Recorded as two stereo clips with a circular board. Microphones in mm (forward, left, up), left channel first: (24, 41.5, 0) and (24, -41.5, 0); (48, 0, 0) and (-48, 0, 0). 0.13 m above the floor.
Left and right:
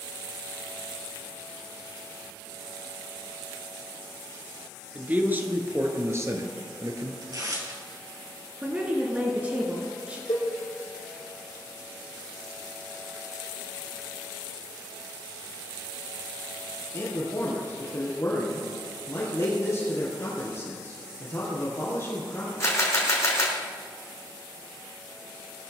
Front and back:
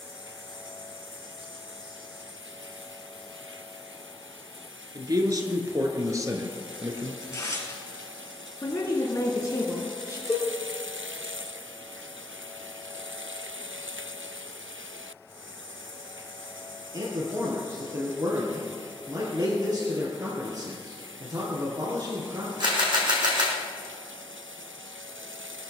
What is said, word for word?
He gave us a report in the Senate. And can... When Ruby had laid the table, she... And reformers, if they're worried, might link this to their property sense and talk of abolishing property.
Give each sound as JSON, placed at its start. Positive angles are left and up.
{"t": 5.0, "sound": "a man speaking", "azimuth_deg": -155, "distance_m": 1.7}
{"t": 7.2, "sound": "tearing paper", "azimuth_deg": -55, "distance_m": 2.5}
{"t": 8.6, "sound": "a woman speaking", "azimuth_deg": -30, "distance_m": 1.7}
{"t": 10.3, "sound": "a cowbell", "azimuth_deg": 75, "distance_m": 4.0}
{"t": 16.9, "sound": "a man speaking", "azimuth_deg": 140, "distance_m": 3.5}
{"t": 22.6, "sound": "a camera shutter", "azimuth_deg": 140, "distance_m": 3.5}